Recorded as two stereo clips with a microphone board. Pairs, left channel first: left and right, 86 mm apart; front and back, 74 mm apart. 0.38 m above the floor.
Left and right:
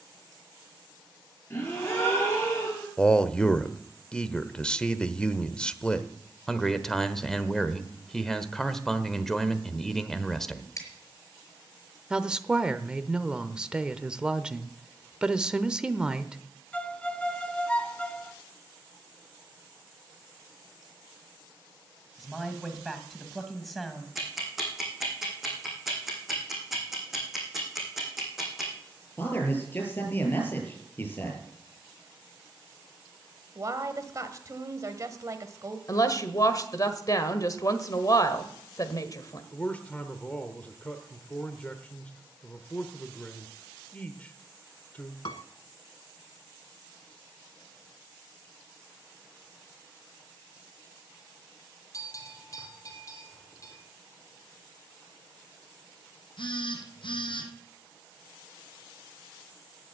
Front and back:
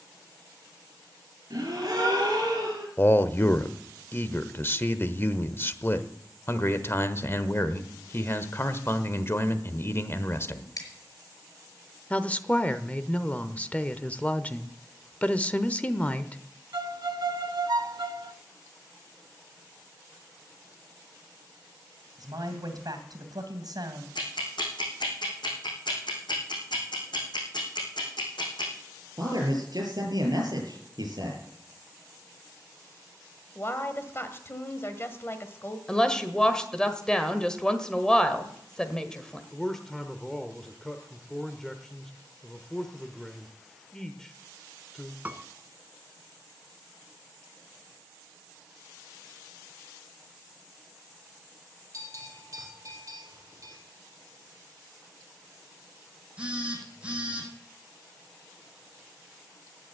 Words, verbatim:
All Europe, eager to see the Union split. Hungry at times and weary, he has corresponding enjoyment in eating and resting. Now the squire made no long stay at his lodging, but as soon as he might, his mind went back to the plucking sound. Father has just sent me a message, he said. Why, the Scotch tunes are just like a scope. Unless you wash the dust down just once in a while, said Major Flint. The worst time of all was a cut from four injections of a fourth of a grain each to...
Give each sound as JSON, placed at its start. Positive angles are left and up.
{"t": 1.5, "sound": "a gasp", "azimuth_deg": 145, "distance_m": 6.0}
{"t": 3.0, "sound": "a man speaking", "azimuth_deg": 20, "distance_m": 0.9}
{"t": 6.5, "sound": "a man speaking", "azimuth_deg": 10, "distance_m": 1.1}
{"t": 10.8, "sound": "scissors", "azimuth_deg": 35, "distance_m": 5.0}
{"t": 12.1, "sound": "a woman speaking", "azimuth_deg": -30, "distance_m": 0.8}
{"t": 16.7, "sound": "a violin", "azimuth_deg": 165, "distance_m": 0.5}
{"t": 22.2, "sound": "a man speaking", "azimuth_deg": 180, "distance_m": 2.5}
{"t": 24.1, "sound": "ticking", "azimuth_deg": -5, "distance_m": 4.5}
{"t": 29.2, "sound": "a man speaking", "azimuth_deg": 155, "distance_m": 7.5}
{"t": 33.5, "sound": "a woman speaking", "azimuth_deg": -50, "distance_m": 1.6}
{"t": 35.9, "sound": "a woman speaking", "azimuth_deg": 75, "distance_m": 1.5}
{"t": 39.5, "sound": "a man speaking", "azimuth_deg": 70, "distance_m": 1.1}
{"t": 45.2, "sound": "a piano", "azimuth_deg": 110, "distance_m": 1.1}
{"t": 51.9, "sound": "a bell", "azimuth_deg": 140, "distance_m": 3.5}
{"t": 56.4, "sound": "a phone buzzing", "azimuth_deg": 105, "distance_m": 3.0}